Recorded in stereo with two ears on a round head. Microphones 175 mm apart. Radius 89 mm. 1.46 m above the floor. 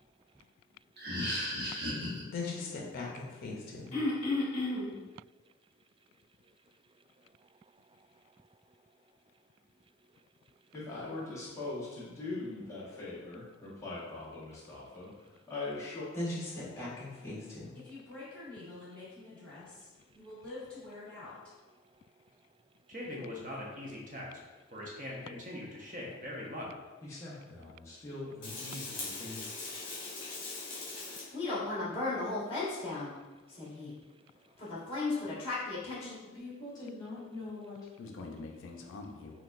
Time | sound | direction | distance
1.0 | laughter | 55° right (ahead or behind) | 0.8 m
2.3 | a woman speaking | 50° left (ahead or behind) | 0.5 m
3.9 | throat clearing | 35° left (ahead or behind) | 1.5 m
10.7 | a man speaking | 15° left (ahead or behind) | 1.1 m
16.1 | a woman speaking | 15° left (ahead or behind) | 1.5 m
17.8 | a woman speaking | 5° left (ahead or behind) | 2.0 m
22.9 | a man speaking | 40° right (ahead or behind) | 0.6 m
27.0 | a man speaking | 15° left (ahead or behind) | 0.6 m
28.4 | frying | 25° left (ahead or behind) | 1.2 m
31.3 | a woman speaking | 30° left (ahead or behind) | 1.6 m
36.2 | a woman speaking | 20° left (ahead or behind) | 1.2 m
38.0 | a man speaking | 70° left (ahead or behind) | 0.5 m